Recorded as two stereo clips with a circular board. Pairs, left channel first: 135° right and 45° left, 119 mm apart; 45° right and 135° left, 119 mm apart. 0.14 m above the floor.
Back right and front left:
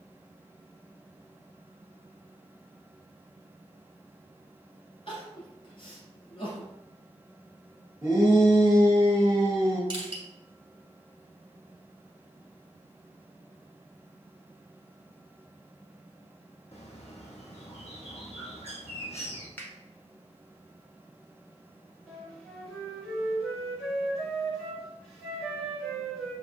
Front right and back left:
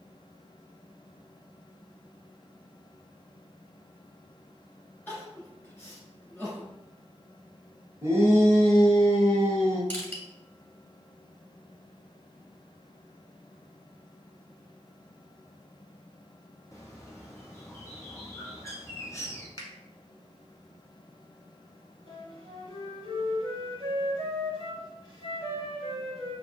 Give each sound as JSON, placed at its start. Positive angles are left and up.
{"t": 5.1, "sound": "crying", "azimuth_deg": -115, "distance_m": 1.5}
{"t": 8.0, "sound": "a shout", "azimuth_deg": 85, "distance_m": 1.5}
{"t": 9.9, "sound": "crushing", "azimuth_deg": 25, "distance_m": 1.5}
{"t": 16.7, "sound": "a bird", "azimuth_deg": -110, "distance_m": 1.2}
{"t": 19.6, "sound": "a finger snap", "azimuth_deg": 165, "distance_m": 1.1}
{"t": 22.1, "sound": "a flute", "azimuth_deg": -55, "distance_m": 1.6}